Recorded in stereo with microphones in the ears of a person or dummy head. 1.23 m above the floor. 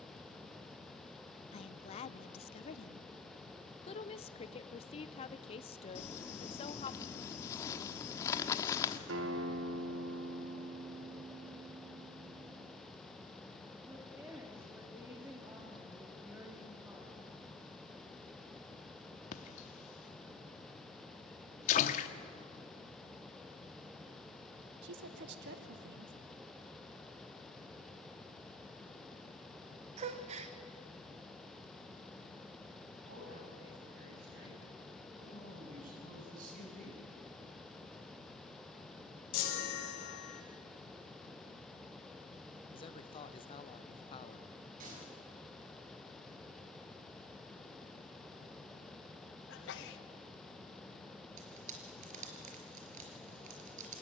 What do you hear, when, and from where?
1.5 s a woman speaking: 35° left (ahead or behind), 0.8 m
3.9 s a woman speaking: 20° left (ahead or behind), 0.6 m
6.0 s crumpling: 20° left (ahead or behind), 1.1 m
9.1 s a guitar: 80° right, 2.5 m
13.8 s a woman speaking: 10° right (ahead or behind), 2 m
19.3 s a splash: 55° left (ahead or behind), 1.2 m
24.8 s a woman speaking: 55° right (ahead or behind), 1.1 m
30.0 s a gasp: 40° right (ahead or behind), 1.0 m
33.1 s a woman speaking: 60° right (ahead or behind), 9.5 m
35.2 s a man speaking: 45° right (ahead or behind), 8.5 m
39.3 s a chime: 75° left (ahead or behind), 4.5 m
42.7 s a man speaking: 20° left (ahead or behind), 0.7 m
44.8 s a gunshot: 45° right (ahead or behind), 9 m
49.5 s a sneeze: 75° left (ahead or behind), 1.6 m
51.4 s frying: 40° right (ahead or behind), 4.5 m